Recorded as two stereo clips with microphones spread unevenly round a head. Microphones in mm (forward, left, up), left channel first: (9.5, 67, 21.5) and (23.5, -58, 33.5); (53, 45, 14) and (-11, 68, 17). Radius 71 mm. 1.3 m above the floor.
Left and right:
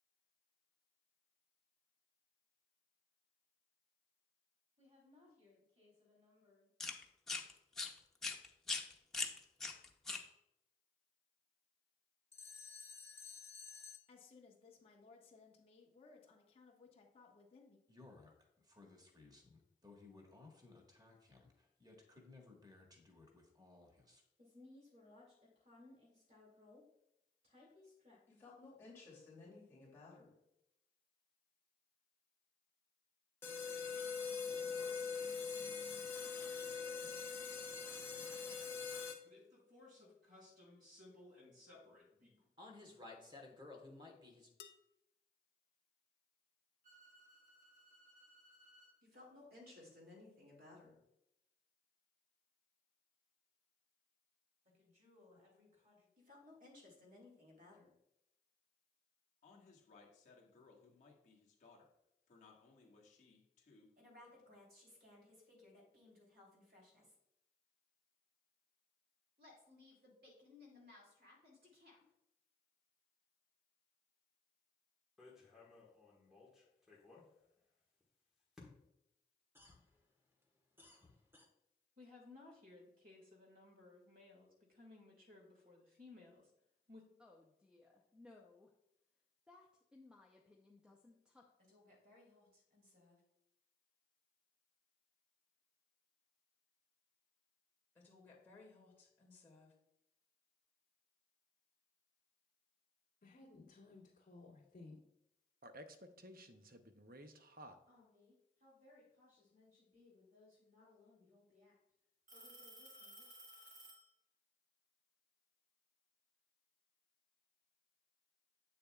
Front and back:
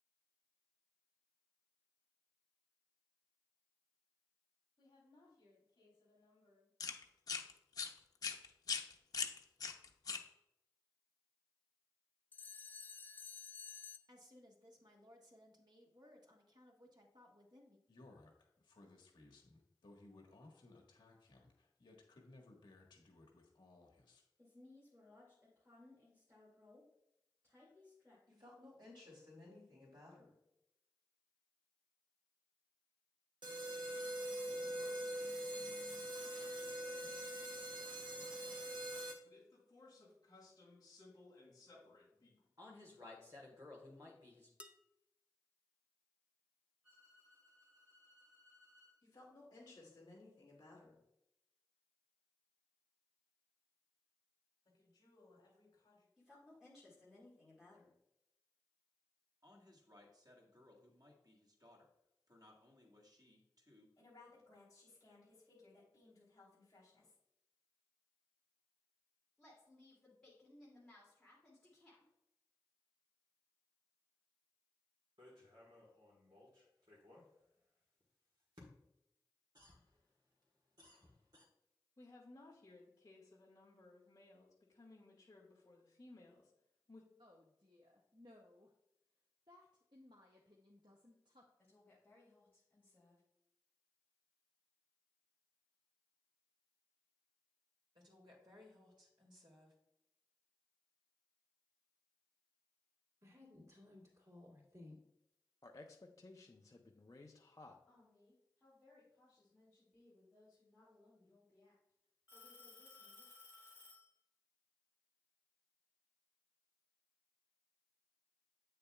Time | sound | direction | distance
4.8 | a woman speaking | 45° right | 3.5 m
6.8 | chewing | 10° left | 0.7 m
12.3 | a bell | 35° left | 0.7 m
14.1 | a woman speaking | 145° left | 1.4 m
17.9 | a man speaking | 25° right | 1.5 m
24.4 | a woman speaking | 130° right | 2 m
28.3 | a woman speaking | 170° left | 2.5 m
33.4 | an alarm | 170° left | 0.8 m
39.2 | a man speaking | 75° right | 3.5 m
42.6 | a man speaking | 140° right | 1.4 m
44.6 | dishes clattering | 90° left | 0.5 m
46.8 | a violin | 115° right | 1.4 m
49.0 | a woman speaking | 75° right | 2.5 m
54.6 | a woman speaking | 50° right | 3 m
56.2 | a woman speaking | 115° right | 1.8 m
59.4 | a man speaking | 135° left | 1.7 m
64.0 | a woman speaking | 80° right | 3.5 m
69.4 | a woman speaking | 105° right | 2.5 m
75.2 | hammering | 175° right | 1.5 m
79.5 | a cough | 160° right | 1.3 m
82.0 | a woman speaking | 75° right | 2 m
87.2 | a woman speaking | 170° right | 0.5 m
91.6 | a woman speaking | 95° right | 2.5 m
98.0 | a woman speaking | 170° left | 2 m
103.2 | a woman speaking | 130° left | 2.5 m
105.6 | a man speaking | 75° right | 0.6 m
107.9 | a woman speaking | 115° right | 3 m
112.3 | a phone ringing | 120° right | 1.7 m